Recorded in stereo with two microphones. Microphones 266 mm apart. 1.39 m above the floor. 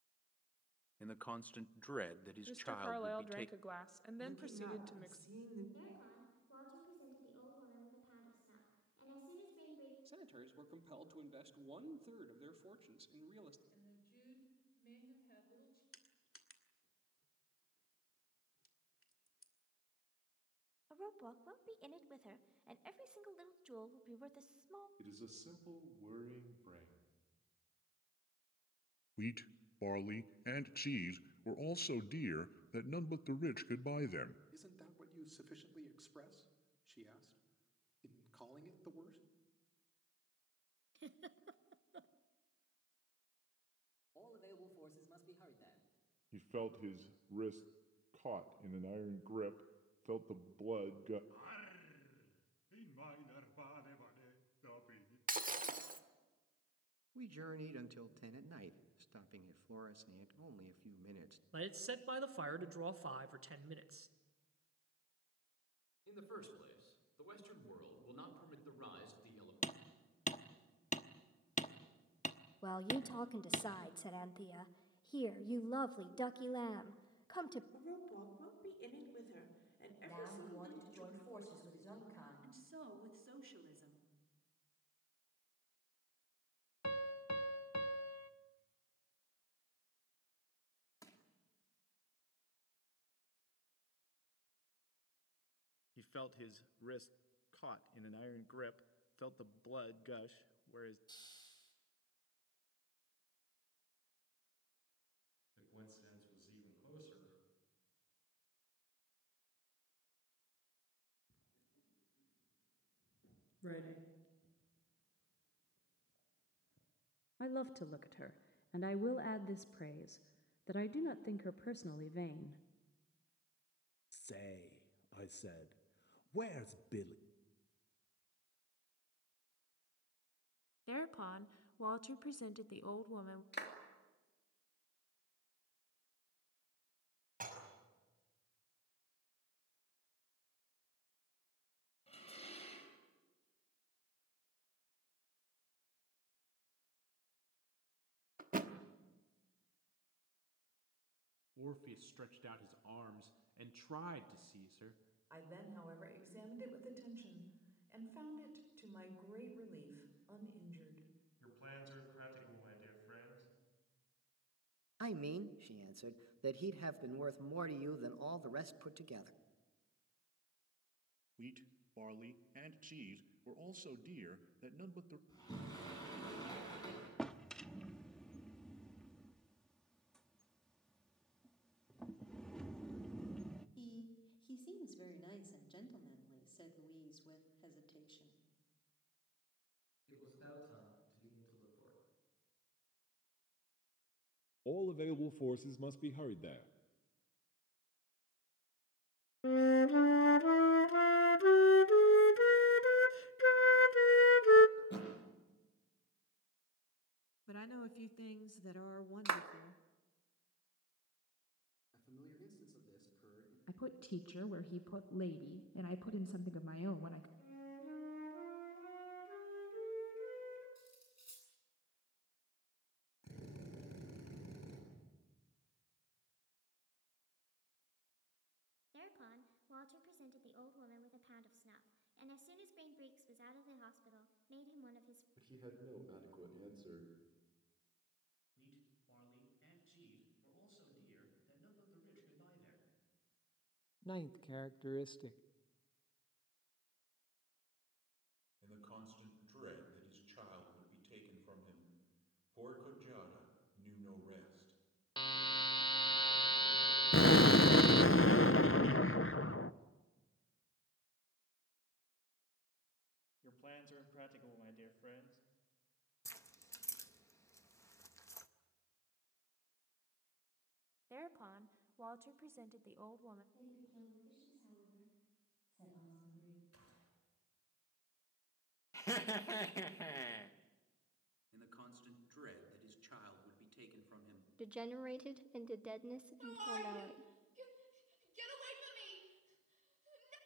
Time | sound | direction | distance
1.0 | a man speaking | 5° left (ahead or behind) | 0.6 m
2.5 | a woman speaking | centre (ahead or behind) | 1.2 m
4.2 | a woman speaking | 80° right | 4.5 m
5.7 | a woman speaking | 60° left (ahead or behind) | 4.5 m
10.1 | a man speaking | 20° right (ahead or behind) | 2 m
13.7 | a woman speaking | 35° left (ahead or behind) | 7.5 m
15.9 | crushing | 55° left (ahead or behind) | 1.8 m
20.9 | a woman speaking | 5° right (ahead or behind) | 1.6 m
25.0 | a man speaking | 25° right (ahead or behind) | 2.5 m
29.2 | a man speaking | 35° left (ahead or behind) | 0.6 m
34.5 | a man speaking | centre (ahead or behind) | 2.5 m
41.0 | a giggle | 45° right (ahead or behind) | 0.7 m
44.1 | a man speaking | 10° left (ahead or behind) | 4 m
46.3 | a man speaking | 25° right (ahead or behind) | 0.7 m
51.3 | singing | 60° left (ahead or behind) | 1.5 m
55.3 | breaking glass | 30° right (ahead or behind) | 1.3 m
57.1 | a man speaking | 70° right (ahead or behind) | 1.4 m
61.5 | a man speaking | 55° right (ahead or behind) | 1.5 m
66.1 | a man speaking | 90° left | 4 m
69.6 | hammering | 30° left (ahead or behind) | 0.9 m
72.6 | a woman speaking | 15° left (ahead or behind) | 1.3 m
77.7 | a woman speaking | 45° left (ahead or behind) | 4.5 m
80.0 | a woman speaking | 10° left (ahead or behind) | 6.5 m
82.4 | a woman speaking | 50° right (ahead or behind) | 3.5 m
86.8 | a piano | 90° left | 0.8 m
91.0 | crushing | 15° left (ahead or behind) | 2.5 m
96.0 | a man speaking | 55° left (ahead or behind) | 0.5 m
101.1 | a hiss | 15° left (ahead or behind) | 4.5 m
105.6 | a man speaking | 65° left (ahead or behind) | 7 m
111.3 | writing | 60° left (ahead or behind) | 3.5 m
117.4 | a woman speaking | 40° left (ahead or behind) | 0.7 m
124.1 | a man speaking | 40° left (ahead or behind) | 0.7 m
130.9 | a woman speaking | 70° left (ahead or behind) | 0.8 m
133.5 | a clap | 40° left (ahead or behind) | 2.5 m
137.4 | dishes clattering | 30° right (ahead or behind) | 5.5 m
142.1 | dishes clattering | 25° left (ahead or behind) | 4.5 m
148.4 | a thud | 30° right (ahead or behind) | 1.0 m
151.6 | a man speaking | 80° right | 0.9 m
155.3 | a woman speaking | 10° right (ahead or behind) | 6 m
161.4 | a man speaking | 80° left | 7 m
165.0 | a man speaking | 80° right | 1.1 m
171.4 | a man speaking | 30° right (ahead or behind) | 1.3 m
175.3 | a sliding door | 15° left (ahead or behind) | 9.5 m
177.2 | a drawer | 5° left (ahead or behind) | 0.8 m
183.8 | a woman speaking | 20° left (ahead or behind) | 3.5 m
190.1 | a man speaking | 70° left (ahead or behind) | 9 m
194.7 | a man speaking | 30° left (ahead or behind) | 0.6 m
199.4 | a flute | 50° left (ahead or behind) | 0.6 m
204.8 | a thud | 40° left (ahead or behind) | 9 m
207.5 | a woman speaking | 65° left (ahead or behind) | 1.0 m
209.2 | a clap | 85° right | 1.2 m
211.9 | a man speaking | 15° left (ahead or behind) | 4.5 m
213.7 | a woman speaking | 70° left (ahead or behind) | 1.0 m
217.4 | a flute | 35° left (ahead or behind) | 9 m
220.8 | cutlery clinking | 85° left | 10 m
223.2 | a drill | 80° left | 8.5 m
228.9 | a woman speaking | 45° right (ahead or behind) | 2 m
235.4 | a man speaking | 15° right (ahead or behind) | 4.5 m
238.6 | a man speaking | 50° left (ahead or behind) | 9 m
244.0 | a man speaking | 20° left (ahead or behind) | 0.7 m
248.6 | a man speaking | 25° right (ahead or behind) | 7 m
255.2 | a buzzer | 15° left (ahead or behind) | 1.0 m
257.1 | an explosion | 55° left (ahead or behind) | 0.6 m
263.4 | a man speaking | 30° left (ahead or behind) | 2 m
266.2 | keys jangling | 10° left (ahead or behind) | 0.8 m
271.1 | a woman speaking | 10° right (ahead or behind) | 1.3 m
273.5 | a woman speaking | 15° left (ahead or behind) | 9.5 m
276.7 | a gunshot | 65° right (ahead or behind) | 7 m
278.9 | laughter | 10° left (ahead or behind) | 1.3 m
281.5 | a man speaking | 70° right (ahead or behind) | 3.5 m
284.6 | a woman speaking | 5° right (ahead or behind) | 1.0 m
286.4 | a shout | 30° right (ahead or behind) | 7.5 m